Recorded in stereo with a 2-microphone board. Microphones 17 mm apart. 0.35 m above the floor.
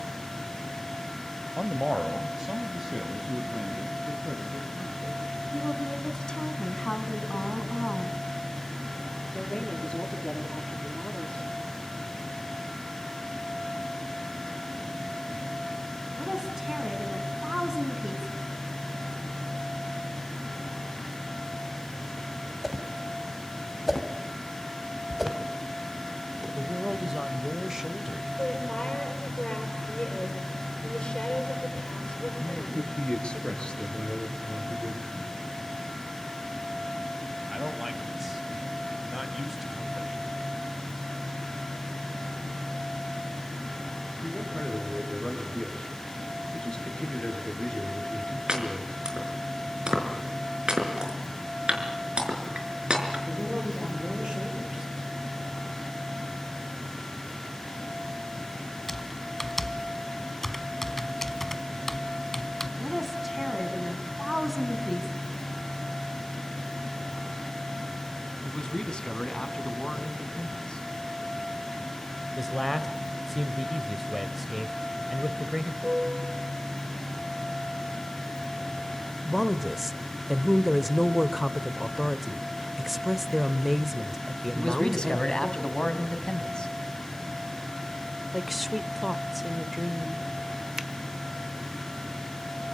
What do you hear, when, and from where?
1.6 s a man speaking: 40° right (ahead or behind), 1.1 m; by 5.2 s 20° right (ahead or behind), 4.5 m
5.5 s a woman speaking: 40° left (ahead or behind), 3.5 m
9.3 s a woman speaking: 75° left (ahead or behind), 7.5 m
16.2 s a woman speaking: 30° right (ahead or behind), 3.5 m
22.6 s a whoosh: 5° right (ahead or behind), 2 m
26.6 s a man speaking: 40° right (ahead or behind), 1.5 m
28.4 s a woman speaking: 70° left (ahead or behind), 9 m
32.4 s a man speaking: 70° left (ahead or behind), 6 m
37.5 s a man speaking: 15° right (ahead or behind), 2.5 m
44.2 s a man speaking: 50° left (ahead or behind), 6.5 m
48.5 s chopping: 70° right (ahead or behind), 5 m
53.3 s a man speaking: 65° right (ahead or behind), 9.5 m
58.9 s typing on a keyboard: 10° left (ahead or behind), 1.2 m
62.8 s a woman speaking: 10° right (ahead or behind), 3.5 m
68.4 s a man speaking: 70° left (ahead or behind), 2.5 m
72.3 s a man speaking: 5° left (ahead or behind), 1.2 m
75.8 s a piano: 50° right (ahead or behind), 1.5 m
79.2 s a woman speaking: 10° right (ahead or behind), 1.1 m
84.5 s a man speaking: 50° left (ahead or behind), 2.5 m
88.3 s a woman speaking: 5° right (ahead or behind), 0.9 m
90.8 s a finger snap: 30° right (ahead or behind), 1.2 m